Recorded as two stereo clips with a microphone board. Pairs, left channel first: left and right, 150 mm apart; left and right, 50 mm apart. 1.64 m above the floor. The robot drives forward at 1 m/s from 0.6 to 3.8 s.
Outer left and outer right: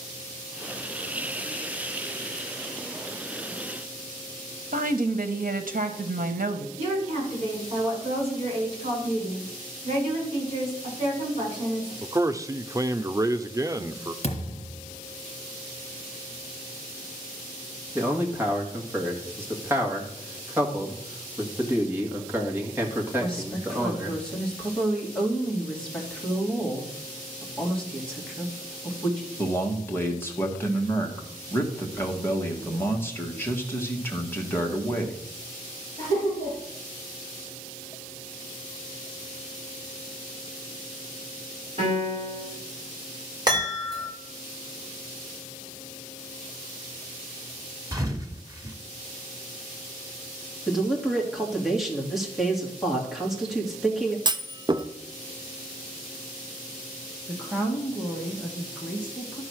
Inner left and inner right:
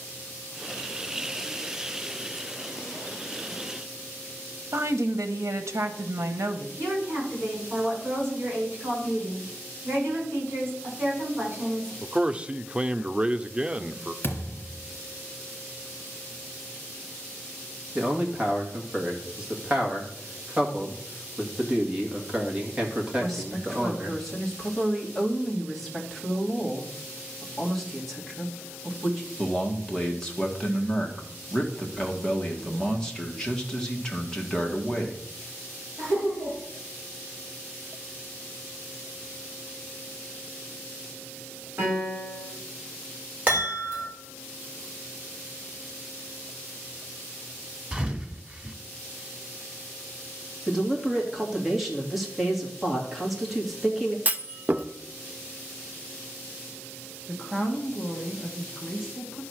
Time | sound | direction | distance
4.7 | a woman speaking | 70° right (ahead or behind) | 1.1 m
6.8 | a woman speaking | 40° right (ahead or behind) | 6 m
12.0 | a man speaking | 20° right (ahead or behind) | 0.6 m
14.2 | a thud | 45° left (ahead or behind) | 2 m
17.9 | a man speaking | 15° right (ahead or behind) | 1.9 m
23.2 | a woman speaking | 5° left (ahead or behind) | 3 m
29.4 | a man speaking | 15° left (ahead or behind) | 1.8 m
36.0 | laughter | 50° right (ahead or behind) | 4 m
41.8 | a piano | 40° right (ahead or behind) | 5.5 m
43.5 | a chime | 25° right (ahead or behind) | 6 m
47.9 | a thud | 25° right (ahead or behind) | 1.3 m
50.7 | a man speaking | centre (ahead or behind) | 2.5 m
54.2 | a clunk | 30° right (ahead or behind) | 0.5 m
57.3 | a woman speaking | 5° left (ahead or behind) | 1.5 m